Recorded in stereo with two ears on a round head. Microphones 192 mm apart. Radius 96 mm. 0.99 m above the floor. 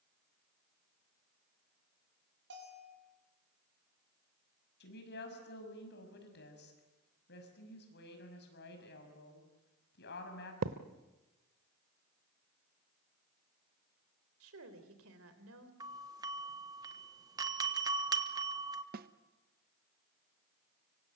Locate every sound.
2.5 s a bell: 60° right (ahead or behind), 7.5 m
4.8 s a woman speaking: 55° left (ahead or behind), 6.5 m
10.6 s a thud: 65° right (ahead or behind), 1.3 m
14.4 s a woman speaking: 70° right (ahead or behind), 4 m
15.8 s a doorbell: 15° right (ahead or behind), 1.3 m
18.9 s a snare drum: 45° right (ahead or behind), 0.8 m